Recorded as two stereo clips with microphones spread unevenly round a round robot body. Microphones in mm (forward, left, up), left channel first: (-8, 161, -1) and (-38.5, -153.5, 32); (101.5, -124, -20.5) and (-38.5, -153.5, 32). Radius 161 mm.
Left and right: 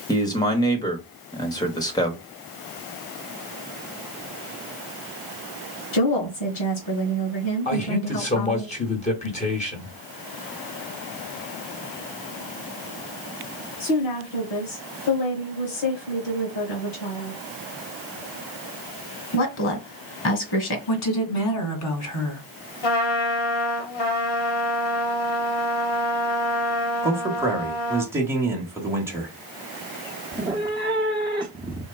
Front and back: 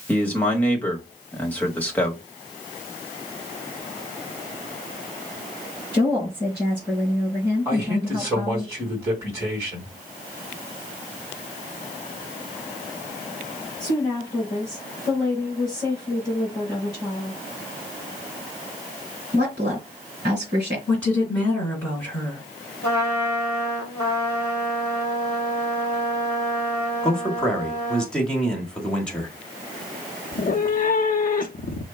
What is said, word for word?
"He is my neighbor," answered the scout. "Joel," said Jasper, leaning over him. "I hinted so much to the deputation." Soon after this, the lady was safely delivered of a child. "What blood?" asked Crochet. "What did it matter about her?" Gopher Prairie was digging in for the winter.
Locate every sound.
0.1 s a man speaking: 30° left, 1.0 m
5.9 s a woman speaking: 100° left, 4 m
7.7 s a man speaking: 100° left, 1.6 m
13.8 s a woman speaking: 100° left, 3.5 m
19.3 s a woman speaking: 125° left, 1.8 m
20.9 s a woman speaking: 80° left, 2.5 m
22.8 s a trumpet: 90° left, 2.5 m
27.0 s a man speaking: 10° right, 1.3 m
30.3 s a cat meowing: 20° right, 0.9 m